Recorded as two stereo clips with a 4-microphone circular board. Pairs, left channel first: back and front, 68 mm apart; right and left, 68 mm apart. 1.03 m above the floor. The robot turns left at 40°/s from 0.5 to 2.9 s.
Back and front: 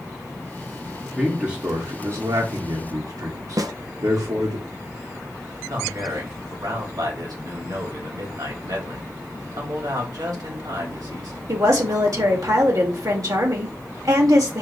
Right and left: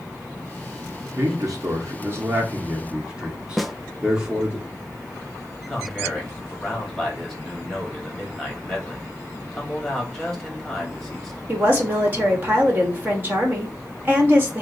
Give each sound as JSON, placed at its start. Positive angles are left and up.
{"t": 1.2, "sound": "a man speaking", "azimuth_deg": 85, "distance_m": 1.5}
{"t": 3.6, "sound": "a snare drum", "azimuth_deg": 0, "distance_m": 0.5}
{"t": 5.7, "sound": "a man speaking", "azimuth_deg": -5, "distance_m": 1.8}
{"t": 11.5, "sound": "a woman speaking", "azimuth_deg": 30, "distance_m": 1.5}